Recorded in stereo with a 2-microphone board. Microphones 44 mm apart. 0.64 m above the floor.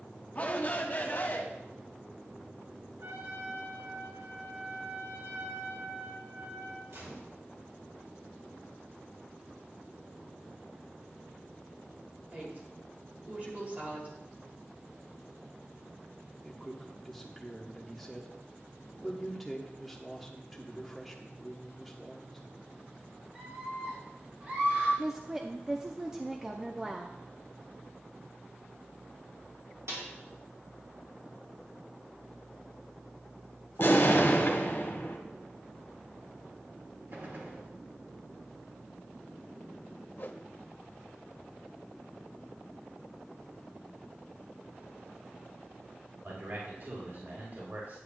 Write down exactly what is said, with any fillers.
Eight. Portugal salad. It quickly disappeared, and he said, "Will you take Miss Lawson to the refreshment room, Miss Lawrence?" Miss Quinton, this is Lieutenant Governor Blau. But directed two of his men to work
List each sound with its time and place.
0.3 s a shout: 35° left (ahead or behind), 1.1 m; by 1.4 s 50° left (ahead or behind), 1.6 m
3.0 s a trumpet: 65° right (ahead or behind), 1.9 m
6.9 s a gunshot: 75° right (ahead or behind), 4.5 m
12.3 s a woman speaking: 35° right (ahead or behind), 2.5 m
16.4 s a man speaking: 5° left (ahead or behind), 1.5 m
23.3 s a scream: 40° right (ahead or behind), 3.5 m
25.0 s a woman speaking: 15° right (ahead or behind), 0.7 m
29.9 s a snare drum: 70° right (ahead or behind), 3.5 m
33.8 s an explosion: 55° left (ahead or behind), 1.7 m
37.1 s a gunshot: 60° right (ahead or behind), 2 m
40.2 s a whoosh: 45° left (ahead or behind), 0.6 m
46.2 s a man speaking: 55° right (ahead or behind), 3.5 m